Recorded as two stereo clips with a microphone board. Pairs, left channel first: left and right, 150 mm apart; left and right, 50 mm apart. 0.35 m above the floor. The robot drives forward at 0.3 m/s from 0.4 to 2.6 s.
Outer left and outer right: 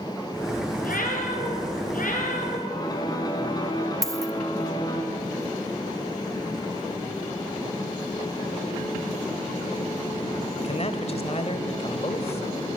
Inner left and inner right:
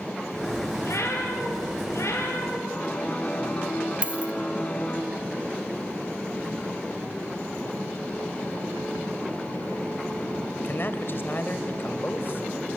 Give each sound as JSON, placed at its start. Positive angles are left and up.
{"t": 0.8, "sound": "a cat meowing", "side_deg": 75, "distance_m": 4.5}
{"t": 2.7, "sound": "a piano", "side_deg": 30, "distance_m": 4.0}
{"t": 4.0, "sound": "a dropped coin", "side_deg": -25, "distance_m": 1.0}
{"t": 10.5, "sound": "a man speaking", "side_deg": 45, "distance_m": 1.8}